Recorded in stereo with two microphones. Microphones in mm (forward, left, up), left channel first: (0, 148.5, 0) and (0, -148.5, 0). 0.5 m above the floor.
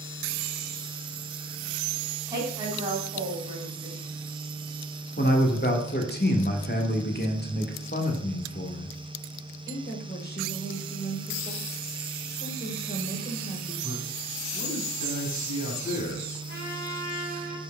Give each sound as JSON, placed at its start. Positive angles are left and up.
{"t": 2.3, "sound": "a woman speaking", "side_deg": -15, "distance_m": 3.5}
{"t": 5.2, "sound": "a man speaking", "side_deg": 35, "distance_m": 1.4}
{"t": 9.7, "sound": "a woman speaking", "side_deg": 35, "distance_m": 1.7}
{"t": 13.8, "sound": "a man speaking", "side_deg": -15, "distance_m": 3.5}
{"t": 16.5, "sound": "a trumpet", "side_deg": -30, "distance_m": 2.5}